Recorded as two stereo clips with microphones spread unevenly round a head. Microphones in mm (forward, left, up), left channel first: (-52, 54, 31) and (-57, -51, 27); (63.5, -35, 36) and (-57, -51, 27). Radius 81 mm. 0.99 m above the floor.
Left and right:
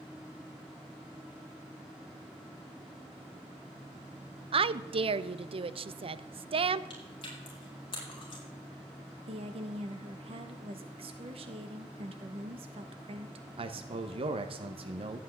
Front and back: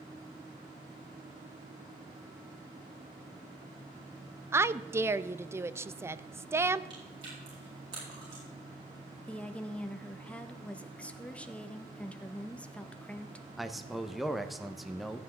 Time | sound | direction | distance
4.5 | a woman speaking | 105° right | 0.6 m
6.9 | chewing | 125° left | 4.5 m
9.3 | a woman speaking | 75° right | 1.3 m
13.6 | a man speaking | 85° right | 0.9 m